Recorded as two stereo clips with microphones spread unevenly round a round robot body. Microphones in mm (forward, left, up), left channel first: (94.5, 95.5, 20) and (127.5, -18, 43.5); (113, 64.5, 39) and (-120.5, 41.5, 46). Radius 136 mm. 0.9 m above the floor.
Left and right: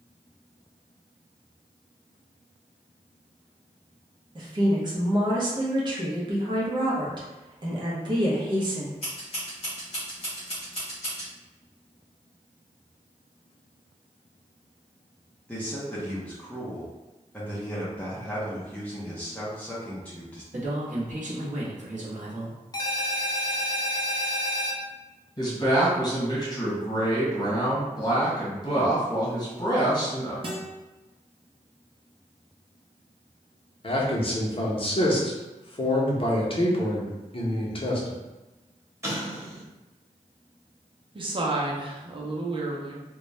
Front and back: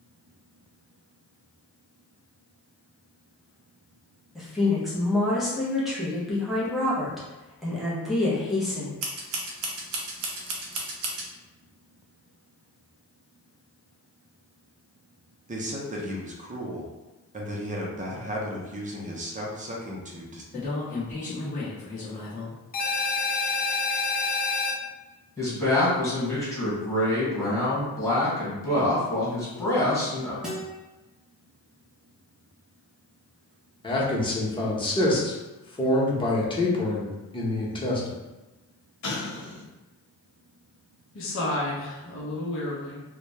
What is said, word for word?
The phoenix modestly retreated behind Robert, and Anthea hastened. They said that he was cruel, and that he had a bad habit of using his stout sucking tube to... The dog impatiently waited for his arrival. His back was a mixture of gray, brown, black, and buff, while his breast and... Atkinson found cysts formed by a tapeworm in the intestine. He sighed a little wearily.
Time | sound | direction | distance
4.3 | a woman speaking | 80° right | 0.7 m
9.0 | scissors | 155° left | 0.6 m
15.5 | a man speaking | 155° left | 0.5 m
20.5 | a man speaking | 55° right | 1.0 m
22.7 | a ringtone | 55° left | 0.7 m
25.4 | a man speaking | 80° left | 1.4 m
30.4 | a guitar | 85° right | 0.6 m
33.8 | a man speaking | 75° left | 0.8 m
39.0 | an explosion | 5° right | 1.0 m
41.1 | a woman speaking | 20° right | 0.6 m